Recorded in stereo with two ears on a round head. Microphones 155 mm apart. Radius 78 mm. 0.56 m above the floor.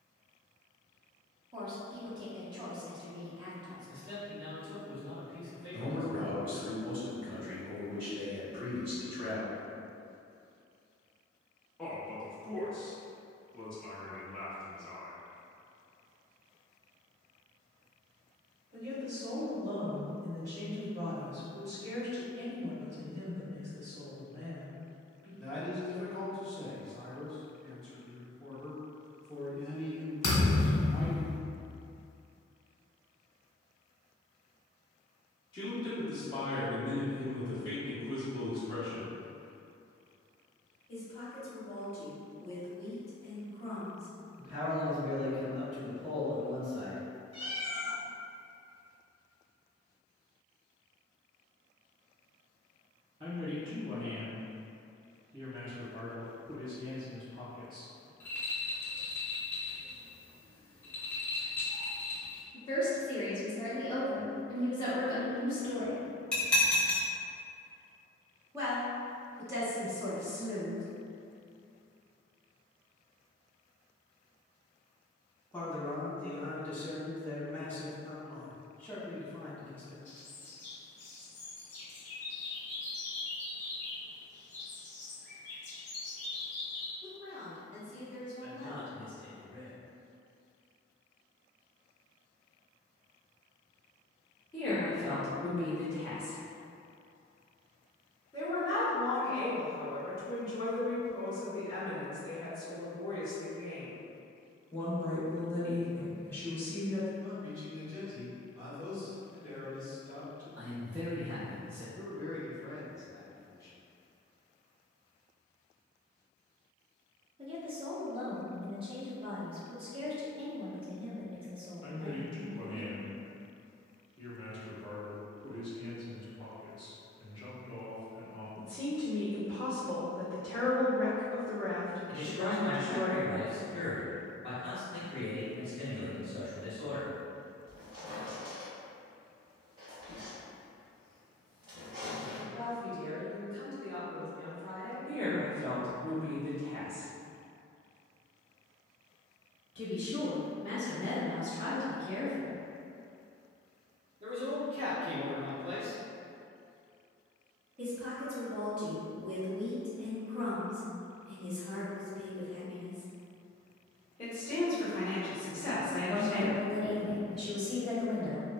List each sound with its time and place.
1.5 s a woman speaking: 25° right (ahead or behind), 0.6 m
3.9 s a man speaking: 35° right (ahead or behind), 1.5 m
5.7 s a man speaking: 30° right (ahead or behind), 1.8 m
11.8 s a man speaking: 5° left (ahead or behind), 0.8 m
18.7 s a woman speaking: 40° right (ahead or behind), 1.0 m
25.4 s a man speaking: centre (ahead or behind), 1.0 m
30.2 s a thud: 25° left (ahead or behind), 1.2 m
35.5 s a man speaking: 25° left (ahead or behind), 0.7 m
40.9 s a woman speaking: 40° left (ahead or behind), 1.1 m
44.4 s a man speaking: 5° right (ahead or behind), 1.4 m
47.3 s a cat meowing: 35° right (ahead or behind), 0.7 m
53.2 s a man speaking: 35° right (ahead or behind), 1.5 m
58.2 s a rattle: 10° left (ahead or behind), 0.5 m
62.5 s a woman speaking: 25° left (ahead or behind), 0.8 m
66.3 s dishes clattering: 5° left (ahead or behind), 0.6 m
68.5 s a woman speaking: 20° right (ahead or behind), 0.7 m
75.5 s a man speaking: 10° left (ahead or behind), 0.8 m
80.0 s a bird: 40° left (ahead or behind), 0.9 m
87.0 s a woman speaking: 40° right (ahead or behind), 1.6 m
88.4 s a man speaking: 25° left (ahead or behind), 0.8 m
94.5 s a woman speaking: 20° left (ahead or behind), 1.2 m
98.3 s a woman speaking: 25° left (ahead or behind), 1.2 m
104.7 s a woman speaking: 15° left (ahead or behind), 0.7 m
107.2 s a man speaking: 25° right (ahead or behind), 1.3 m
110.6 s a man speaking: 15° right (ahead or behind), 0.7 m
111.9 s a man speaking: 20° left (ahead or behind), 0.6 m
117.4 s a woman speaking: 30° right (ahead or behind), 0.7 m
121.8 s a man speaking: 30° left (ahead or behind), 0.8 m
128.6 s a woman speaking: 20° left (ahead or behind), 1.0 m
132.1 s a man speaking: 30° left (ahead or behind), 1.2 m
137.7 s a squeak: 30° right (ahead or behind), 1.0 m
142.5 s a woman speaking: 20° left (ahead or behind), 1.2 m
145.1 s a woman speaking: 15° left (ahead or behind), 1.3 m
149.8 s a woman speaking: 45° left (ahead or behind), 1.4 m
154.2 s a man speaking: 35° right (ahead or behind), 0.7 m
157.8 s a woman speaking: 10° right (ahead or behind), 1.2 m
164.2 s a woman speaking: 20° left (ahead or behind), 1.3 m
166.1 s a woman speaking: centre (ahead or behind), 1.1 m